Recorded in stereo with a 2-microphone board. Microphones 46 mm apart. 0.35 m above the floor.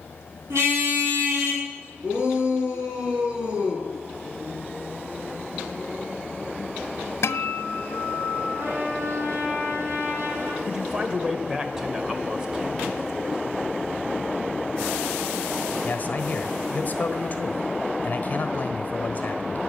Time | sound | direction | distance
0.5 | a car horn | 80° right | 5.5 m
2.0 | a shout | 20° right (ahead or behind) | 5.5 m
7.2 | a guitar | 70° left (ahead or behind) | 1.0 m
8.6 | a trumpet | 70° right (ahead or behind) | 3 m
10.7 | a man speaking | 15° right (ahead or behind) | 1.3 m
15.8 | a man speaking | 40° left (ahead or behind) | 1.4 m